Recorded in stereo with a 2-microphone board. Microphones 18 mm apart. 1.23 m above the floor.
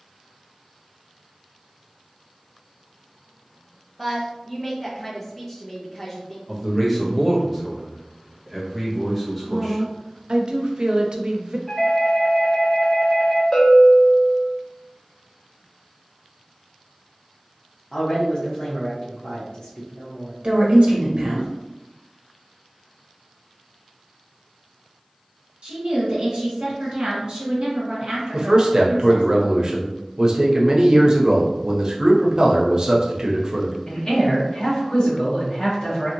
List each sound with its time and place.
4.0 s a woman speaking: 10° left (ahead or behind), 1.0 m
6.5 s a man speaking: 5° right (ahead or behind), 1.2 m
9.5 s a woman speaking: 55° right (ahead or behind), 0.6 m
11.7 s a doorbell: centre (ahead or behind), 1.8 m
13.5 s a bell: 25° left (ahead or behind), 1.1 m
17.9 s a man speaking: 50° left (ahead or behind), 0.9 m
20.4 s a woman speaking: 55° right (ahead or behind), 1.3 m
25.6 s a woman speaking: 65° right (ahead or behind), 1.7 m
28.3 s a man speaking: 40° right (ahead or behind), 0.7 m
33.9 s a man speaking: 40° left (ahead or behind), 1.2 m